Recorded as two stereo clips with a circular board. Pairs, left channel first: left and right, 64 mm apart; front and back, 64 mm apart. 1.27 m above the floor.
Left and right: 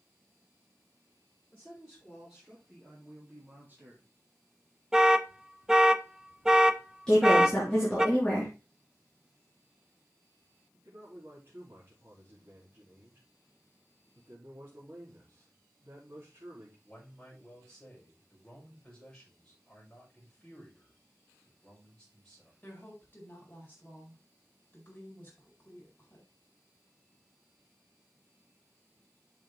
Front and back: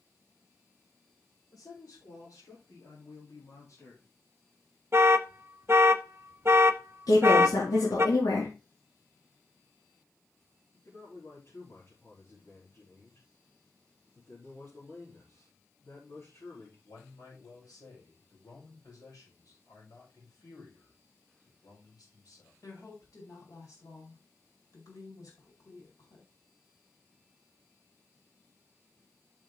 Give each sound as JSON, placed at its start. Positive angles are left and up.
{"t": 1.5, "sound": "a man speaking", "azimuth_deg": 10, "distance_m": 5.0}
{"t": 4.9, "sound": "an alarm", "azimuth_deg": -165, "distance_m": 0.6}
{"t": 7.1, "sound": "a woman speaking", "azimuth_deg": 15, "distance_m": 3.0}
{"t": 10.7, "sound": "a man speaking", "azimuth_deg": -40, "distance_m": 4.0}
{"t": 16.9, "sound": "a man speaking", "azimuth_deg": 10, "distance_m": 5.0}
{"t": 22.6, "sound": "a woman speaking", "azimuth_deg": 30, "distance_m": 4.5}